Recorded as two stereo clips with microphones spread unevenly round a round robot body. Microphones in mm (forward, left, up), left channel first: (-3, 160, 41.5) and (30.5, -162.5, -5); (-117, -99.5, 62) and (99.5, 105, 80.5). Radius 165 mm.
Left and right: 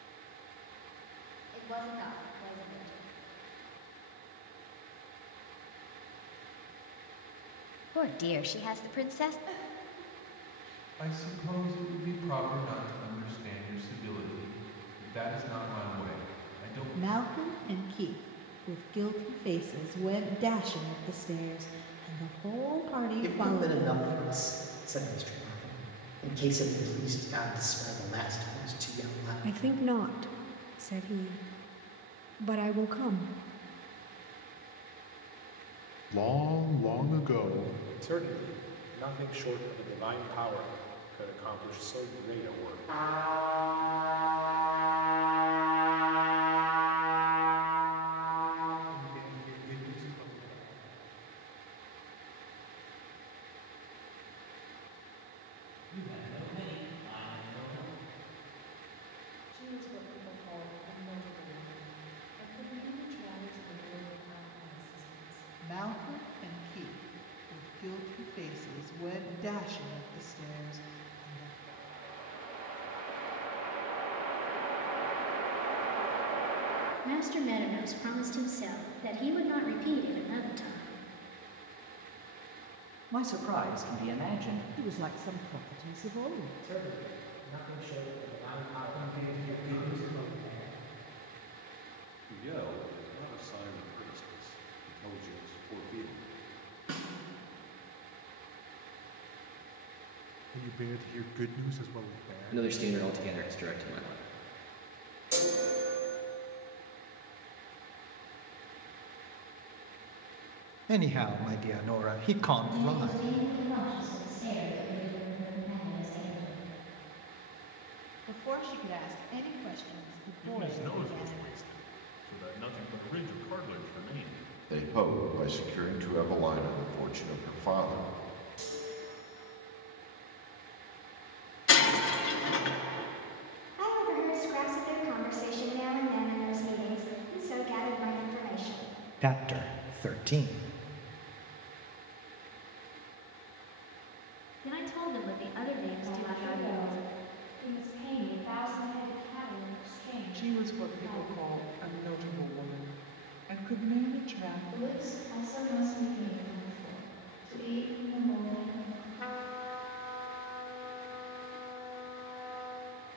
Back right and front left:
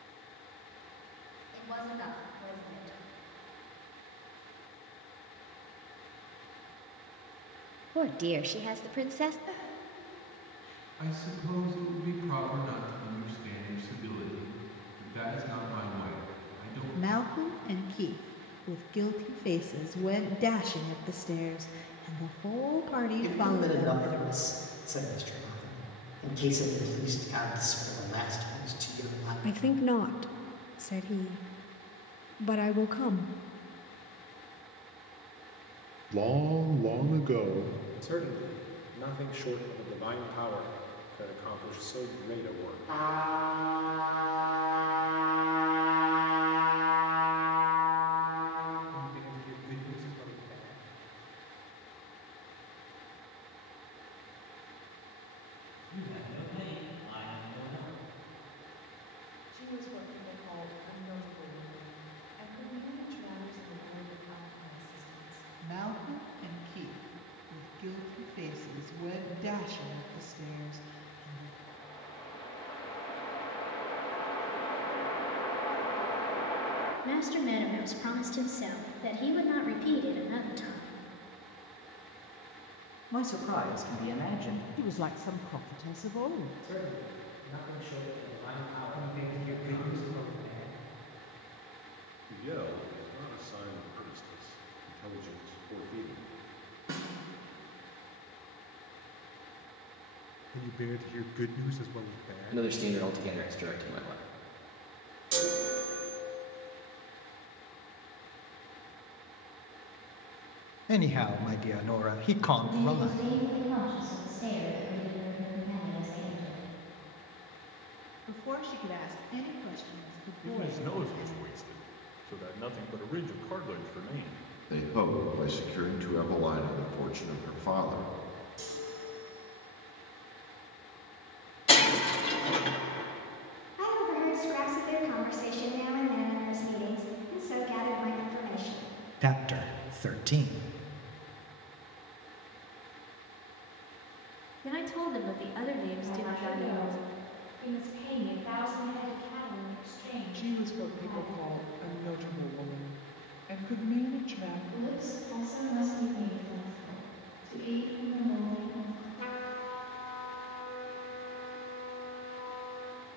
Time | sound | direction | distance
1.5 | a woman speaking | 145° right | 4 m
8.0 | a woman speaking | 105° left | 0.6 m
9.5 | a giggle | 70° right | 2 m
11.0 | a man speaking | 10° right | 3 m
16.9 | a woman speaking | 125° right | 0.6 m
23.2 | a man speaking | 160° right | 3.5 m
29.4 | a woman speaking | 105° right | 0.5 m
36.1 | a man speaking | 105° left | 0.7 m
38.0 | a man speaking | 85° right | 1.5 m
42.9 | a trumpet | 170° right | 5.5 m
48.9 | a man speaking | 50° right | 3 m
55.7 | a man speaking | 130° right | 5.5 m
59.5 | a woman speaking | 170° right | 5 m
65.6 | a woman speaking | 5° left | 1.8 m
71.7 | a whoosh | 60° right | 1.6 m
77.0 | a woman speaking | 150° right | 2.5 m
83.1 | a man speaking | 90° right | 1.5 m
84.8 | a woman speaking | 135° right | 0.5 m
86.6 | a man speaking | 130° right | 3.5 m
88.9 | a man speaking | 135° right | 4.5 m
92.3 | a man speaking | 20° right | 1.8 m
96.9 | a snare drum | 35° right | 3 m
100.5 | a man speaking | 105° right | 0.7 m
102.5 | a man speaking | 35° right | 1.1 m
105.3 | a chime | 5° right | 1.1 m
110.9 | a man speaking | 120° right | 0.8 m
112.6 | a woman speaking | 70° right | 6 m
118.3 | a woman speaking | 90° right | 1.2 m
120.4 | a man speaking | 145° left | 1.2 m
124.7 | a man speaking | 100° right | 1.5 m
128.6 | a chime | 35° right | 4 m
131.7 | breaking glass | 150° left | 0.8 m
133.8 | a woman speaking | 110° right | 3 m
139.2 | a man speaking | 5° right | 0.7 m
144.6 | a woman speaking | 150° left | 2.5 m
146.0 | a woman speaking | 135° right | 5 m
150.3 | a woman speaking | 75° right | 1.7 m
154.7 | a woman speaking | straight behind | 4.5 m
159.2 | a trumpet | 150° left | 1.2 m